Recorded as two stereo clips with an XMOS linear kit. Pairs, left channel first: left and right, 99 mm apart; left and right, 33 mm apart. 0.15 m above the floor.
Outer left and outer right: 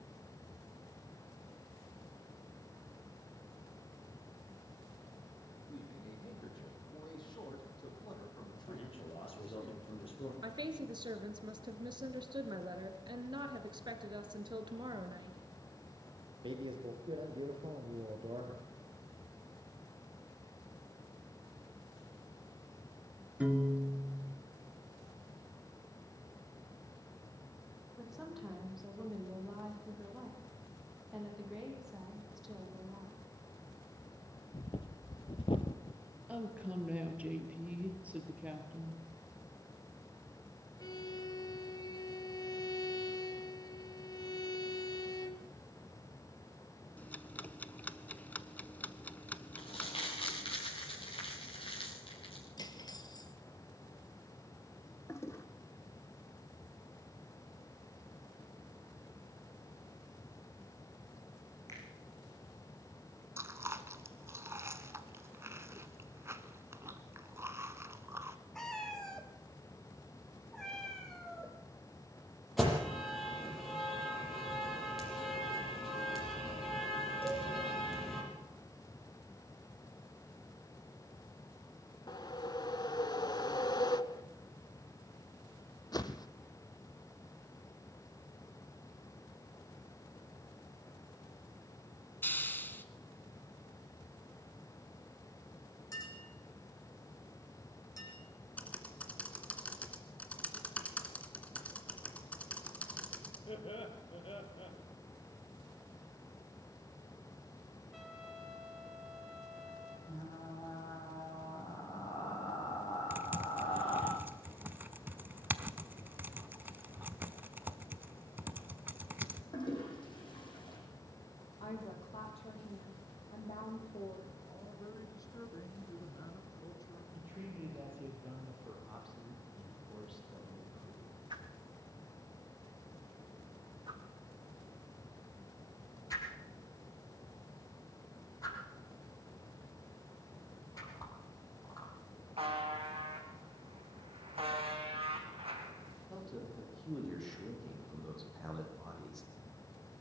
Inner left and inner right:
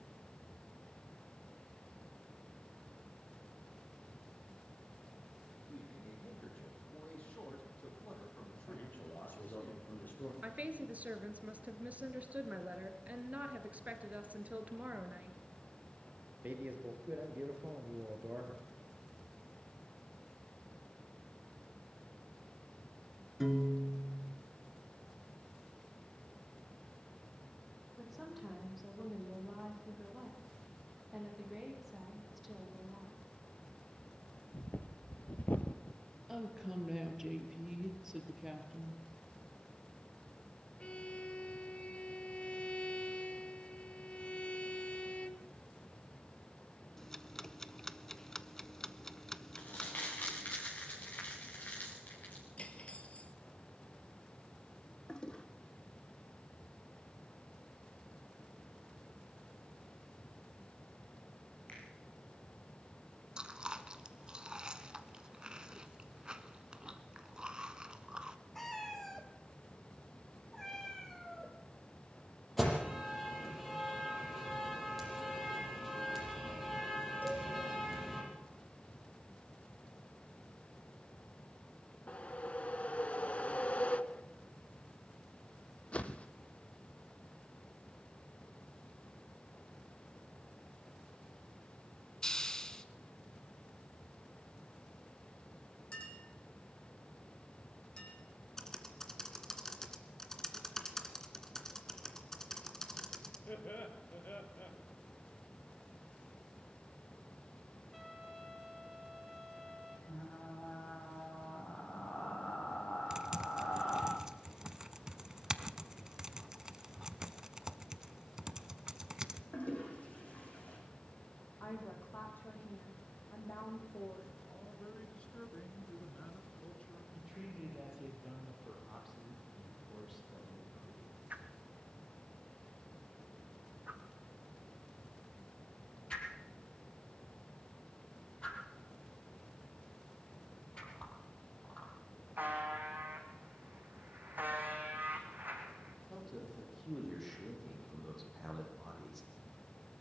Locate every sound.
5.7 s a man speaking: 50° left (ahead or behind), 6 m
8.7 s a man speaking: 65° left (ahead or behind), 4.5 m
10.4 s a woman speaking: 50° right (ahead or behind), 2.5 m
16.4 s a man speaking: 60° right (ahead or behind), 3.5 m
23.4 s a piano: 15° right (ahead or behind), 2.5 m
28.0 s a woman speaking: 5° right (ahead or behind), 4.5 m
34.0 s breathing: 65° left (ahead or behind), 1.0 m
36.3 s a woman speaking: 15° right (ahead or behind), 3 m
40.8 s a violin: 40° left (ahead or behind), 1.2 m
47.0 s ticking: 15° left (ahead or behind), 0.7 m
49.6 s crumpling: 65° left (ahead or behind), 6.5 m
52.6 s cutlery clinking: 45° left (ahead or behind), 1.5 m
55.1 s a toilet flushing: 30° left (ahead or behind), 1.0 m
61.7 s a finger snap: 35° left (ahead or behind), 8 m
63.4 s chewing: 25° right (ahead or behind), 1.2 m
68.5 s a cat meowing: 5° left (ahead or behind), 2 m
72.6 s an alarm: centre (ahead or behind), 7 m
77.2 s a cowbell: 70° left (ahead or behind), 9 m
82.1 s a whoosh: 45° left (ahead or behind), 0.6 m
85.9 s a whoosh: 40° left (ahead or behind), 1.0 m
92.2 s a hiss: 20° left (ahead or behind), 1.1 m
95.9 s a clink: 35° left (ahead or behind), 5.5 m
98.6 s typing on a keyboard: 15° left (ahead or behind), 2 m
103.5 s laughter: 65° left (ahead or behind), 3 m
107.9 s a trumpet: centre (ahead or behind), 4 m
110.1 s frying: 60° left (ahead or behind), 9.5 m
113.1 s typing on a keyboard: 20° right (ahead or behind), 0.7 m
119.5 s a toilet flushing: 55° left (ahead or behind), 6.5 m
121.6 s a woman speaking: 80° left, 5.5 m
124.4 s a man speaking: 40° left (ahead or behind), 2.5 m
127.1 s a man speaking: 20° right (ahead or behind), 5.5 m
128.9 s a man speaking: 5° right (ahead or behind), 6 m
131.3 s a whoosh: 50° right (ahead or behind), 1.8 m
136.1 s a whoosh: 35° left (ahead or behind), 4 m
142.4 s a buzzer: 75° right (ahead or behind), 3.5 m
146.1 s a man speaking: 5° left (ahead or behind), 6 m